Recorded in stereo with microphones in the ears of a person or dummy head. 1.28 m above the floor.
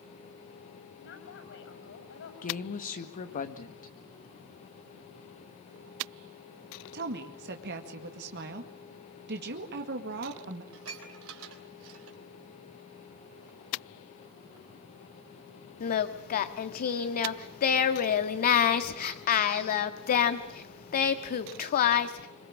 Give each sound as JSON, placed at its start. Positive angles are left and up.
{"t": 1.0, "sound": "a woman speaking", "side_deg": 65, "distance_m": 8.0}
{"t": 2.4, "sound": "a woman speaking", "side_deg": 40, "distance_m": 1.7}
{"t": 6.9, "sound": "a woman speaking", "side_deg": -55, "distance_m": 2.0}
{"t": 10.7, "sound": "dishes clattering", "side_deg": -80, "distance_m": 3.0}
{"t": 15.8, "sound": "singing", "side_deg": 45, "distance_m": 1.4}